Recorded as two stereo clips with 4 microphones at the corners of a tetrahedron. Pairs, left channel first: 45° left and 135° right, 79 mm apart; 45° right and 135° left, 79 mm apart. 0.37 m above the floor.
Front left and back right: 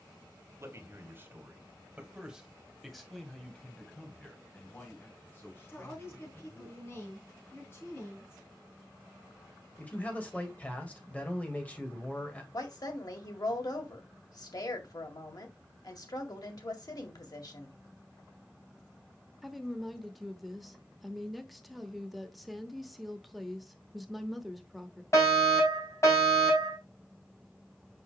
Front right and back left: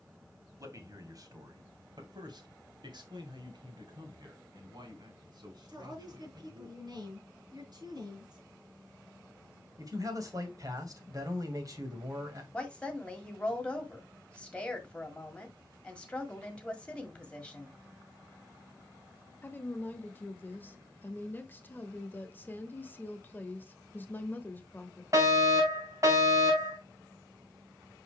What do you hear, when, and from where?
0.6 s a man speaking: 175° left, 1.9 m; by 6.7 s 100° left, 3.5 m
5.7 s a woman speaking: 105° left, 3.5 m
9.8 s a man speaking: 115° left, 2 m
12.5 s a woman speaking: 25° left, 1.9 m
19.4 s a woman speaking: 50° right, 1.0 m
25.1 s a fire alarm: 90° left, 4.5 m